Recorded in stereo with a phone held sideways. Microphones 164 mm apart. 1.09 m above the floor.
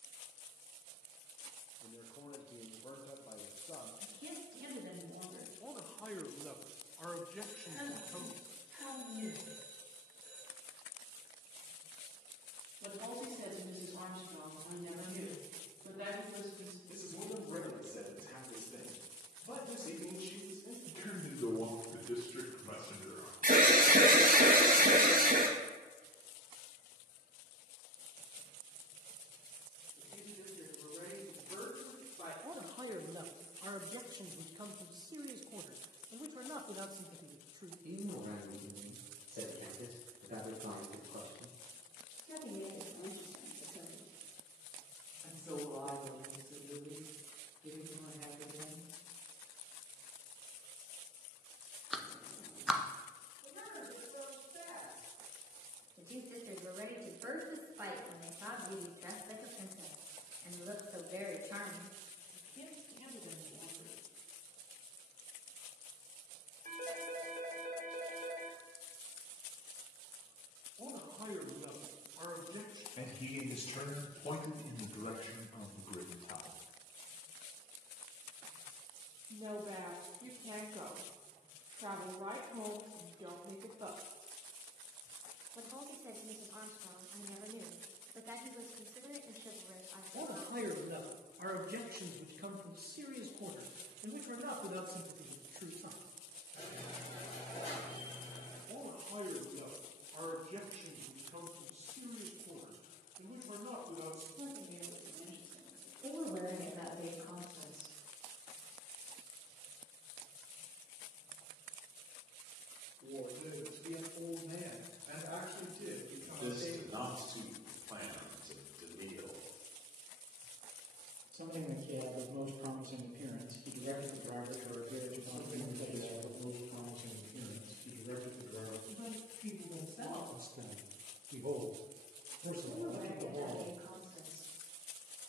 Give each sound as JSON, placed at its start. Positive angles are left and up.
{"t": 1.8, "sound": "a man speaking", "side_deg": 30, "distance_m": 0.6}
{"t": 4.0, "sound": "a woman speaking", "side_deg": -80, "distance_m": 1.5}
{"t": 5.6, "sound": "a man speaking", "side_deg": 5, "distance_m": 0.6}
{"t": 7.4, "sound": "a man speaking", "side_deg": -10, "distance_m": 1.3}
{"t": 12.8, "sound": "a woman speaking", "side_deg": -75, "distance_m": 2.5}
{"t": 16.9, "sound": "a man speaking", "side_deg": 60, "distance_m": 2.5}
{"t": 20.9, "sound": "a man speaking", "side_deg": 40, "distance_m": 1.3}
{"t": 23.4, "sound": "an alarm", "side_deg": -60, "distance_m": 0.8}
{"t": 30.0, "sound": "a woman speaking", "side_deg": 65, "distance_m": 2.5}
{"t": 32.4, "sound": "a man speaking", "side_deg": -25, "distance_m": 0.5}
{"t": 37.8, "sound": "a man speaking", "side_deg": -60, "distance_m": 1.0}
{"t": 42.3, "sound": "a woman speaking", "side_deg": 65, "distance_m": 1.3}
{"t": 45.2, "sound": "a woman speaking", "side_deg": -10, "distance_m": 2.0}
{"t": 51.9, "sound": "a clap", "side_deg": -5, "distance_m": 0.5}
{"t": 53.4, "sound": "a woman speaking", "side_deg": -70, "distance_m": 2.5}
{"t": 56.0, "sound": "a woman speaking", "side_deg": -15, "distance_m": 1.4}
{"t": 62.3, "sound": "a woman speaking", "side_deg": 40, "distance_m": 1.4}
{"t": 66.7, "sound": "a phone ringing", "side_deg": -55, "distance_m": 0.7}
{"t": 70.8, "sound": "a man speaking", "side_deg": -25, "distance_m": 1.1}
{"t": 73.0, "sound": "a man speaking", "side_deg": 40, "distance_m": 0.8}
{"t": 79.3, "sound": "a woman speaking", "side_deg": -25, "distance_m": 0.8}
{"t": 85.5, "sound": "a woman speaking", "side_deg": -15, "distance_m": 0.9}
{"t": 90.1, "sound": "a man speaking", "side_deg": -70, "distance_m": 0.9}
{"t": 96.5, "sound": "a squeak", "side_deg": 40, "distance_m": 3.0}
{"t": 98.7, "sound": "a man speaking", "side_deg": -40, "distance_m": 1.3}
{"t": 104.4, "sound": "a woman speaking", "side_deg": -35, "distance_m": 2.5}
{"t": 106.0, "sound": "a woman speaking", "side_deg": -15, "distance_m": 1.5}
{"t": 113.0, "sound": "a woman speaking", "side_deg": -70, "distance_m": 1.8}
{"t": 116.2, "sound": "a man speaking", "side_deg": -25, "distance_m": 1.4}
{"t": 121.3, "sound": "a man speaking", "side_deg": -55, "distance_m": 1.2}
{"t": 125.3, "sound": "a man speaking", "side_deg": 65, "distance_m": 1.9}
{"t": 128.9, "sound": "a woman speaking", "side_deg": 80, "distance_m": 2.5}
{"t": 130.3, "sound": "a man speaking", "side_deg": -65, "distance_m": 0.9}
{"t": 132.7, "sound": "a woman speaking", "side_deg": -35, "distance_m": 3.0}